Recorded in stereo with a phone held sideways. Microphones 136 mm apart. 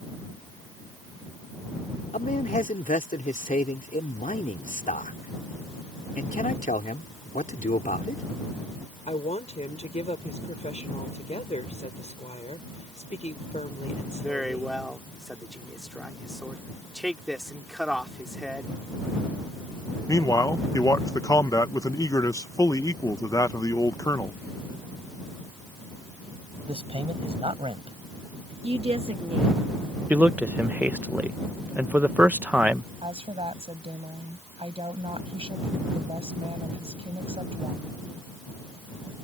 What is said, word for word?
A man has invested his savings in mining stock. And can I tell him what to do about it? I want him to give up his profession altogether, said the squire, speaking firmly and slowly. Very well, said the genius, drawing his sword. Take this and cut off his head. Meanwhile, he watched the combat with an eagerness fully equal to that of the old colonel. This payment is not rent. You designate. She looked at him hastily, and for the first time... As for that, said Dameron, I doubt not he shall prove the best man of his kin except one.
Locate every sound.
2.1 s a man speaking: 75° left (ahead or behind)
9.1 s a woman speaking: 55° left (ahead or behind)
14.2 s a man speaking: centre (ahead or behind)
20.1 s a man speaking: 25° left (ahead or behind)
26.6 s a man speaking: 45° right (ahead or behind)
28.6 s a woman speaking: 45° right (ahead or behind)
30.1 s a man speaking: 10° right (ahead or behind)
33.0 s a woman speaking: 45° right (ahead or behind)